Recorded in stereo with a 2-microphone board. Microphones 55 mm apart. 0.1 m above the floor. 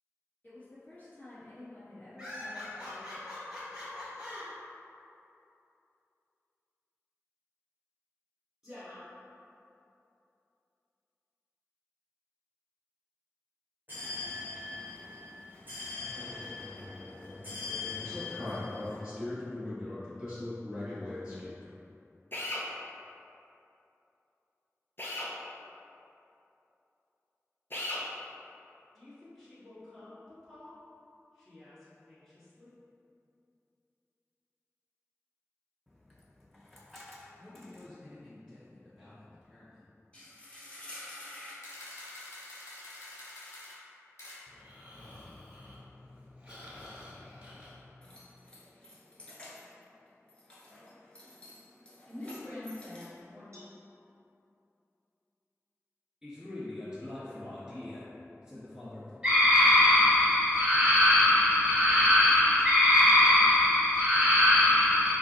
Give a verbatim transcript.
It was the first time anyone had ever said down. So caught while he stared through the window at the desolate, ragged landscape. Do you think she will come, Papa? She asked anxiously. Nobody knows anything definite about him, apparently. Miss Grimston. It's really a delightful idea, said the father of the...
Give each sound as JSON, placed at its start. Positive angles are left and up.
{"t": 0.4, "sound": "a woman speaking", "side_deg": 30, "distance_m": 1.7}
{"t": 2.2, "sound": "laughter", "side_deg": -15, "distance_m": 1.8}
{"t": 8.6, "sound": "a woman speaking", "side_deg": -10, "distance_m": 1.5}
{"t": 13.9, "sound": "a bell", "side_deg": -35, "distance_m": 1.6}
{"t": 18.0, "sound": "a man speaking", "side_deg": -20, "distance_m": 1.6}
{"t": 22.3, "sound": "a drill", "side_deg": 45, "distance_m": 0.7}
{"t": 28.9, "sound": "a woman speaking", "side_deg": 0, "distance_m": 1.6}
{"t": 35.9, "sound": "a dropped coin", "side_deg": 0, "distance_m": 0.6}
{"t": 37.4, "sound": "a man speaking", "side_deg": 0, "distance_m": 1.2}
{"t": 40.1, "sound": "frying", "side_deg": 20, "distance_m": 1.1}
{"t": 41.6, "sound": "a camera shutter", "side_deg": 65, "distance_m": 1.2}
{"t": 44.5, "sound": "snoring", "side_deg": -20, "distance_m": 0.9}
{"t": 48.0, "sound": "keys jangling", "side_deg": 20, "distance_m": 1.0}
{"t": 52.1, "sound": "a woman speaking", "side_deg": 30, "distance_m": 1.6}
{"t": 53.5, "sound": "a cowbell", "side_deg": -70, "distance_m": 0.9}
{"t": 56.2, "sound": "a man speaking", "side_deg": -15, "distance_m": 1.6}
{"t": 59.2, "sound": "a scream", "side_deg": -10, "distance_m": 1.5}